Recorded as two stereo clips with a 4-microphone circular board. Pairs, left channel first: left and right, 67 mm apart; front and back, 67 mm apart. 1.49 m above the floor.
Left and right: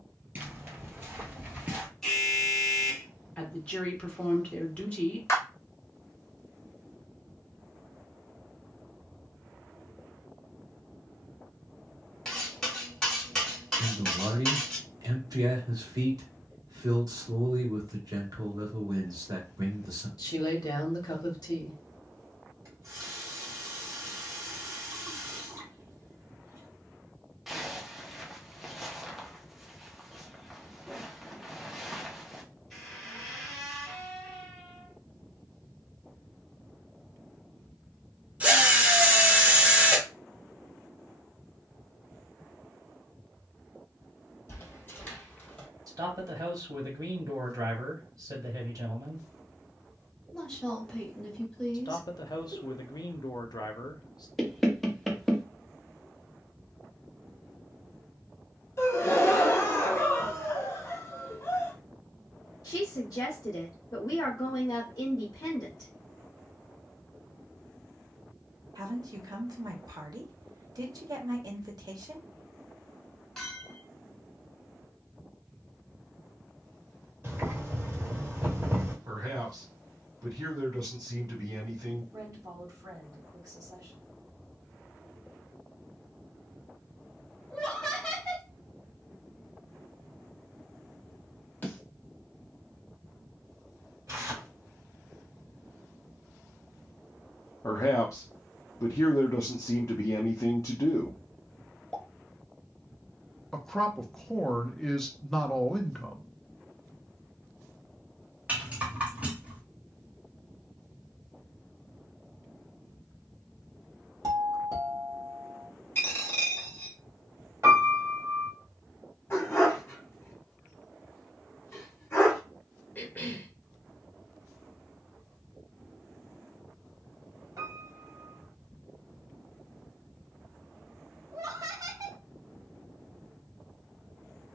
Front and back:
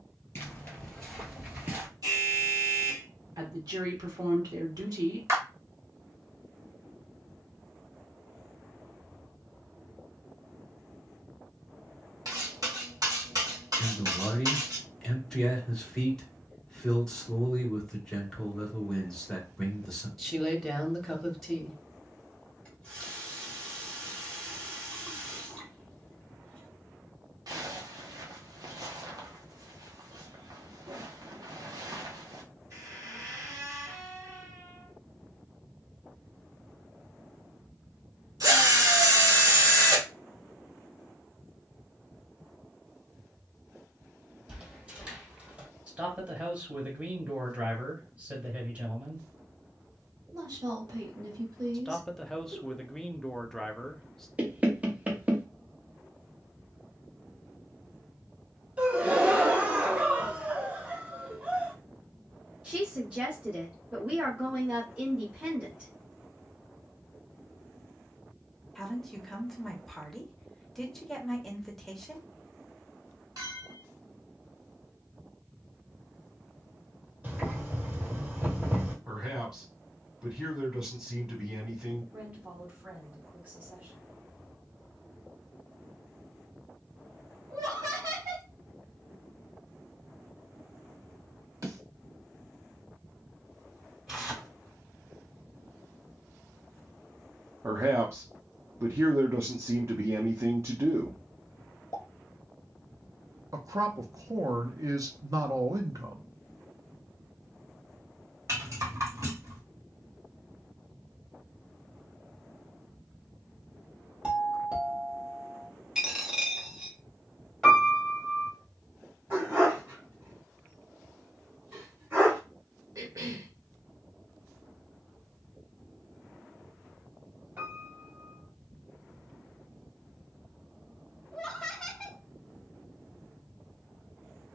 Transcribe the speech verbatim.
Had the jury performed their duty? In the Wadi, empty at his feet, filled slowly with the gentle little winds that bring the sun. She laid down the cup of tea. Stop at the house where the green door, driver, said the heavy gentleman. Marshall Peyton, if you please. Stop at the house where the green door, driver. She suggested it, but we are going up independent. Haven't you come to my party? Didn't you get my invitation? Perhaps, but here there doesn't seem to be anything. Friend followed friend in quick succession. Perhaps, but here there doesn't seem to be anything to do. A crop of corn is not all income.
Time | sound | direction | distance
0.3 | footsteps | 40° right | 2.0 m
2.0 | an alarm | 175° left | 1.1 m
3.4 | a woman speaking | 165° left | 1.3 m
5.3 | a clap | 135° left | 1.0 m
12.2 | cutlery clinking | 170° left | 1.7 m
13.8 | a man speaking | 80° right | 1.3 m
20.2 | a woman speaking | 90° left | 0.8 m
22.6 | a running tap | 70° right | 1.3 m
27.5 | a zipper | straight behind | 0.7 m
32.7 | a squeak | 175° left | 1.6 m
38.4 | a drill | 160° right | 1.2 m
44.5 | footsteps | 110° left | 1.8 m
45.9 | a man speaking | 110° right | 1.6 m
50.3 | a woman speaking | 170° left | 1.7 m
51.7 | a man speaking | 85° left | 0.6 m
54.4 | knocking | 175° left | 0.6 m
58.8 | a gasp | 120° left | 0.6 m
62.6 | a woman speaking | 110° left | 0.9 m
68.8 | a woman speaking | 85° right | 0.9 m
73.4 | a clink | 170° left | 1.7 m
77.2 | boiling | 125° right | 1.6 m
79.0 | a man speaking | 100° right | 1.6 m
82.1 | a woman speaking | 115° right | 1.6 m
87.5 | laughter | 165° left | 1.8 m
91.6 | a snare drum | 155° left | 1.4 m
94.1 | tearing paper | 90° right | 1.8 m
97.6 | a man speaking | 130° left | 0.5 m
101.9 | a pop | 15° left | 0.6 m
103.5 | a man speaking | 170° left | 0.7 m
108.5 | a rattle | 155° right | 1.4 m
114.2 | a doorbell | 105° right | 1.1 m
116.0 | a dropped coin | 110° left | 0.9 m
117.6 | a piano | 80° right | 1.7 m
119.3 | a dog barking | 130° left | 1.6 m
123.0 | a cough | 150° left | 0.8 m
127.6 | a piano | 120° right | 1.5 m
131.3 | laughter | 75° right | 0.7 m